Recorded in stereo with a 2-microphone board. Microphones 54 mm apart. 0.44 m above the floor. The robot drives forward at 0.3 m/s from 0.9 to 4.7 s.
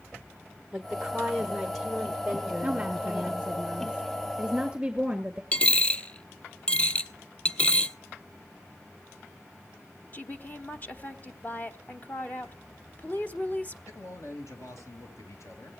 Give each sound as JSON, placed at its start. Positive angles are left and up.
{"t": 0.7, "sound": "a woman speaking", "side_deg": -5, "distance_m": 1.3}
{"t": 2.6, "sound": "a woman speaking", "side_deg": -25, "distance_m": 1.4}
{"t": 5.5, "sound": "a dropped coin", "side_deg": 20, "distance_m": 0.7}
{"t": 10.1, "sound": "a woman speaking", "side_deg": 35, "distance_m": 1.2}
{"t": 13.9, "sound": "a man speaking", "side_deg": 65, "distance_m": 6.0}